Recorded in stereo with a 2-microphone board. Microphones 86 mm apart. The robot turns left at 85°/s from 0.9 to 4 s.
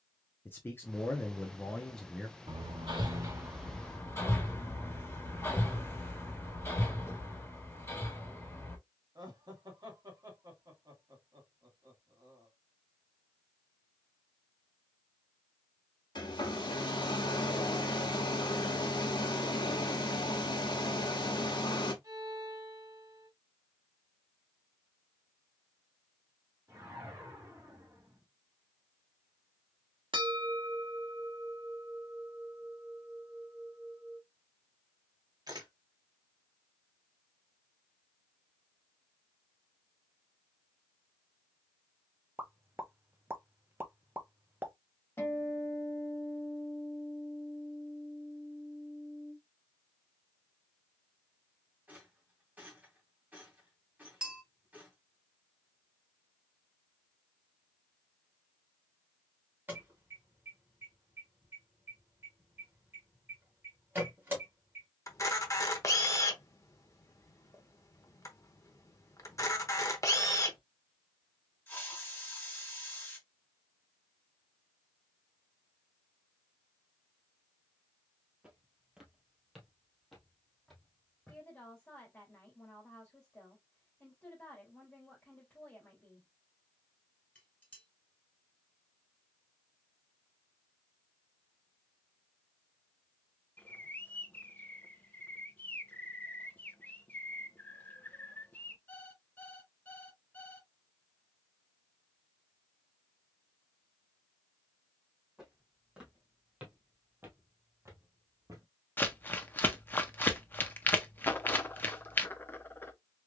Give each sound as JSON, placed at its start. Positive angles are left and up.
{"t": 0.5, "sound": "a man speaking", "side_deg": 25, "distance_m": 0.8}
{"t": 2.5, "sound": "hammering", "side_deg": -75, "distance_m": 2.0}
{"t": 9.2, "sound": "laughter", "side_deg": -50, "distance_m": 2.0}
{"t": 16.1, "sound": "a hair dryer", "side_deg": 60, "distance_m": 1.0}
{"t": 22.0, "sound": "a violin", "side_deg": -40, "distance_m": 2.5}
{"t": 26.7, "sound": "a whoosh", "side_deg": -40, "distance_m": 2.0}
{"t": 30.1, "sound": "a bell", "side_deg": -85, "distance_m": 1.2}
{"t": 35.5, "sound": "a camera shutter", "side_deg": -50, "distance_m": 1.7}
{"t": 42.4, "sound": "a pop", "side_deg": -25, "distance_m": 0.6}
{"t": 45.2, "sound": "a guitar", "side_deg": 25, "distance_m": 1.9}
{"t": 51.9, "sound": "a rattle", "side_deg": -20, "distance_m": 2.0}
{"t": 54.2, "sound": "a bell", "side_deg": -10, "distance_m": 1.8}
{"t": 59.7, "sound": "an alarm", "side_deg": -25, "distance_m": 2.5}
{"t": 65.1, "sound": "a camera shutter", "side_deg": 40, "distance_m": 0.8}
{"t": 71.7, "sound": "a hiss", "side_deg": 20, "distance_m": 2.5}
{"t": 78.4, "sound": "footsteps", "side_deg": -15, "distance_m": 1.4}
{"t": 81.3, "sound": "a woman speaking", "side_deg": 25, "distance_m": 1.9}
{"t": 87.3, "sound": "dishes clattering", "side_deg": 15, "distance_m": 2.5}
{"t": 93.6, "sound": "a bird", "side_deg": 20, "distance_m": 0.7}
{"t": 98.9, "sound": "an alarm clock", "side_deg": 20, "distance_m": 2.5}
{"t": 105.4, "sound": "footsteps", "side_deg": -10, "distance_m": 2.5}
{"t": 109.0, "sound": "crumpling", "side_deg": 25, "distance_m": 0.6}
{"t": 111.2, "sound": "a dropped coin", "side_deg": 25, "distance_m": 0.5}